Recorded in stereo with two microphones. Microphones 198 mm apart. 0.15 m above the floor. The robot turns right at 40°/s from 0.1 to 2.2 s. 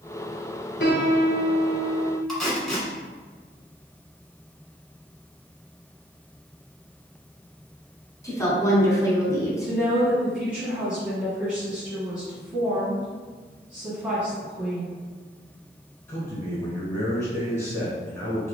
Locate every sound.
0.8 s a piano: 90° left, 0.8 m; by 2.2 s 145° left, 0.8 m
2.3 s tape being pulled: centre (ahead or behind), 1.2 m
8.2 s a woman speaking: 15° left (ahead or behind), 1.1 m
9.6 s a woman speaking: 5° right (ahead or behind), 1.5 m
16.1 s a man speaking: 10° left (ahead or behind), 1.6 m